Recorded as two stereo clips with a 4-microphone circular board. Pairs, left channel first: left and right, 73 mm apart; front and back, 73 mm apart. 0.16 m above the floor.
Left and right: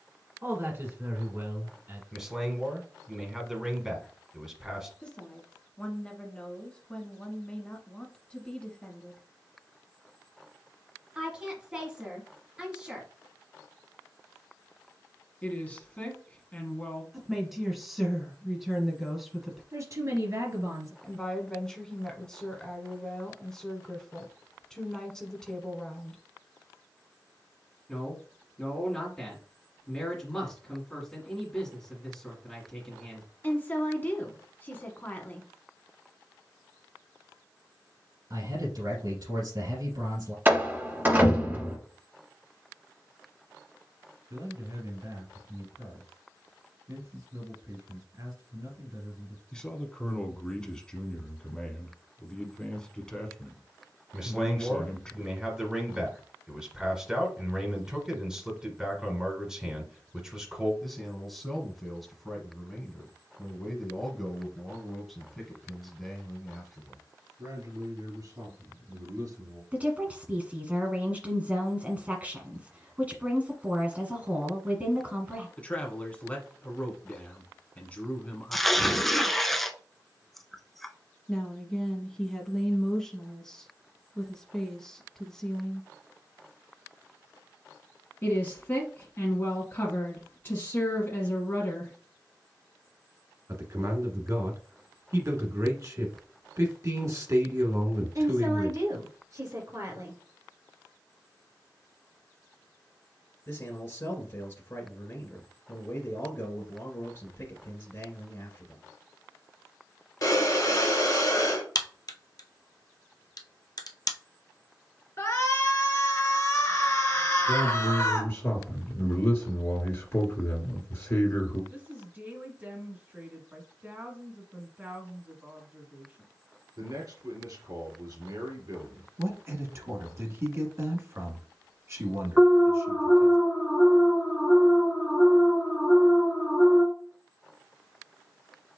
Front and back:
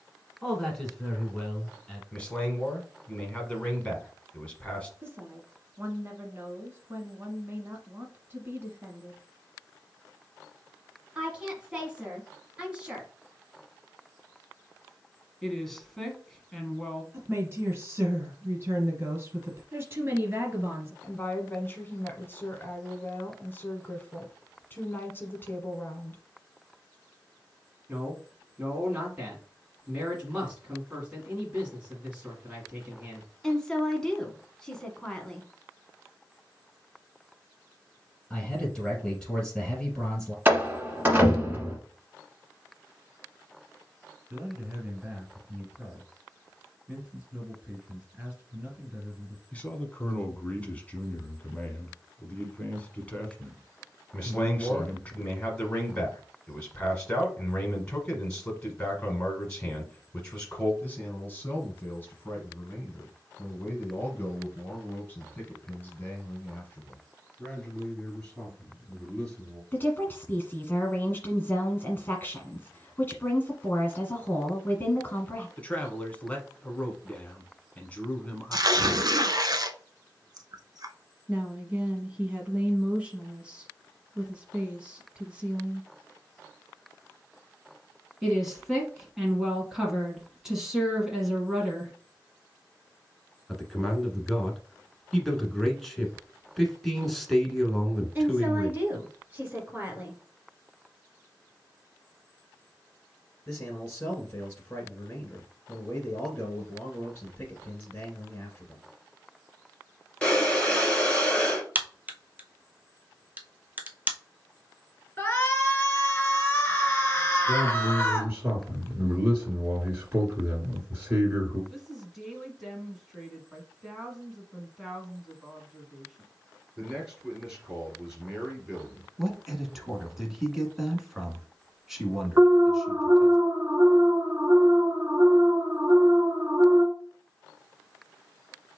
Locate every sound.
0.4 s a man speaking: 80° right, 1.9 m
2.1 s a man speaking: 25° right, 1.4 m
5.0 s a woman speaking: 150° left, 1.2 m
11.2 s a woman speaking: 140° right, 1.6 m
15.4 s a woman speaking: 80° left, 1.1 m
17.1 s a woman speaking: 175° right, 1.9 m
19.7 s a woman speaking: 125° right, 2 m
21.0 s a woman speaking: 15° left, 1.1 m
27.9 s a man speaking: 150° left, 1.6 m
33.4 s a woman speaking: 70° left, 1.2 m
38.3 s a man speaking: 75° right, 3 m
40.5 s a door slam: 135° right, 1.3 m
44.3 s a man speaking: 110° right, 3 m
49.5 s a man speaking: 30° left, 1.1 m
54.1 s a man speaking: 35° right, 1.5 m
60.8 s a man speaking: straight ahead, 1.7 m
67.4 s a man speaking: 75° right, 2.5 m
69.7 s a woman speaking: 35° right, 1.6 m
75.6 s a man speaking: 45° left, 1.1 m
78.5 s tearing paper: 175° left, 0.5 m
81.3 s a woman speaking: 155° left, 1.0 m
88.2 s a woman speaking: 105° left, 1.1 m
93.5 s a man speaking: 85° right, 1.4 m
98.2 s a woman speaking: 115° right, 2 m
103.5 s a man speaking: 60° left, 1.4 m
110.2 s breathing: 75° left, 1.7 m
111.8 s a crack: 115° left, 0.6 m
115.2 s a shout: 60° left, 2 m
117.5 s a man speaking: 120° left, 1.9 m
121.7 s a woman speaking: 95° right, 1.6 m
126.8 s a man speaking: 95° right, 2.5 m
129.2 s a man speaking: 95° right, 1.3 m
132.4 s an alarm: straight behind, 2 m